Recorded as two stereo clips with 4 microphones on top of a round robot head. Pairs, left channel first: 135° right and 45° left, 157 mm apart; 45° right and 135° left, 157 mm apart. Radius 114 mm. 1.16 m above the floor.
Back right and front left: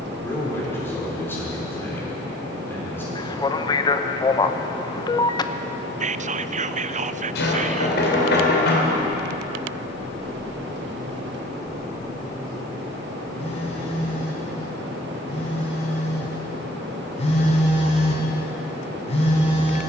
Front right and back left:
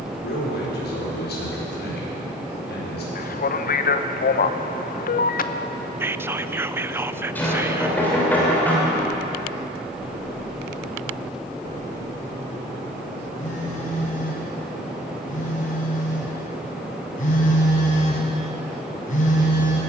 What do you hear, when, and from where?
0.2 s a man speaking: 60° right, 4.5 m
3.1 s a man speaking: 75° right, 0.9 m
6.0 s whispering: 65° left, 0.5 m
7.3 s knocking: 125° right, 2.5 m
13.4 s a phone buzzing: 85° right, 3.5 m